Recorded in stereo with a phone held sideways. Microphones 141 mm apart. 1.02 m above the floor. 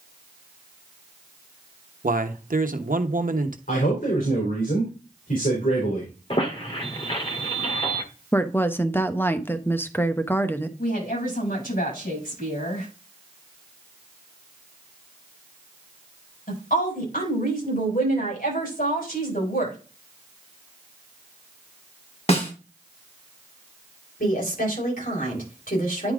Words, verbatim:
Why, there isn't one woman in... I hope there is no reason, he said gravely. For it was in that light that Miss Grey regarded it. We had ever so much about Shakespeare. Of all the unreasonable women I ever saw, she's the worst. Be especially kind to the shrinking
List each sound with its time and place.
2.0 s a man speaking: 75° right (ahead or behind), 0.9 m
3.7 s a man speaking: 80° left, 3.5 m
6.3 s a squeak: 40° left (ahead or behind), 1.4 m
8.3 s a woman speaking: 15° left (ahead or behind), 0.8 m
10.8 s a woman speaking: 85° left, 6.5 m
16.5 s a woman speaking: 85° left, 5 m
22.3 s a snare drum: 45° left (ahead or behind), 2 m
24.2 s a woman speaking: 85° left, 4.5 m